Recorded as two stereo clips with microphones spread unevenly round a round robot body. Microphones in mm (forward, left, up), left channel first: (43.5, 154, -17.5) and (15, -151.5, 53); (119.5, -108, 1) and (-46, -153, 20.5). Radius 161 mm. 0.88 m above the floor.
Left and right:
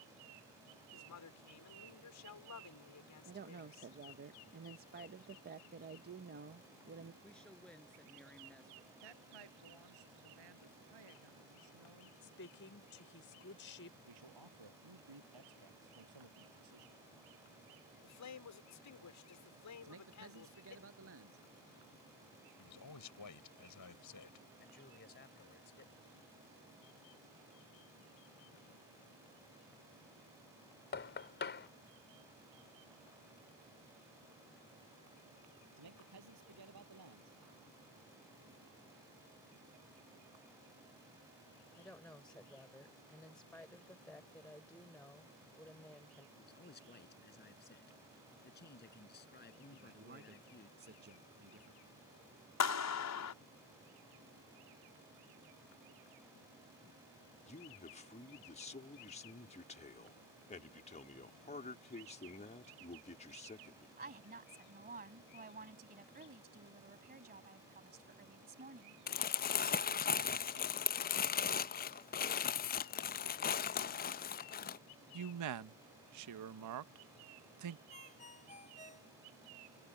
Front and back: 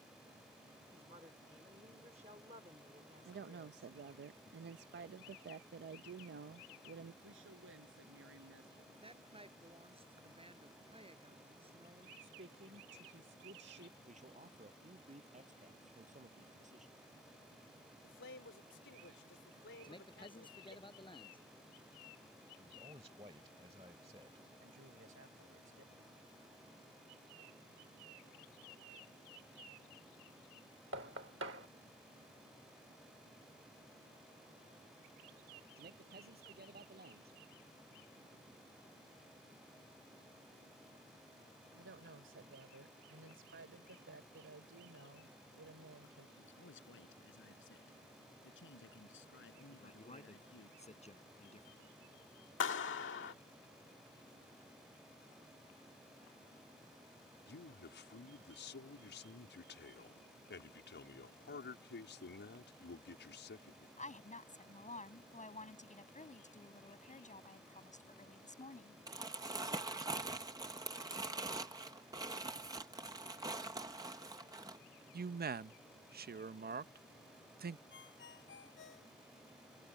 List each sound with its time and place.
0.9 s a woman speaking: 125° left
3.2 s a woman speaking: 160° right
7.2 s a woman speaking: 170° left
9.0 s a woman speaking: 105° right
12.2 s a woman speaking: 140° left
14.1 s a man speaking: 120° right
18.0 s a man speaking: 50° left
19.8 s a man speaking: 50° right
22.6 s a man speaking: 120° left
24.6 s a man speaking: 145° left
30.9 s knocking: 145° left
35.8 s a man speaking: 140° right
41.8 s a woman speaking: 170° left
46.4 s a man speaking: 25° left
49.7 s a man speaking: 35° right
52.6 s a clap: 45° left
57.5 s a man speaking: 20° left
64.0 s a woman speaking: 30° right
69.1 s crumpling: 120° left
75.1 s a man speaking: 135° right
77.9 s a ringtone: 15° left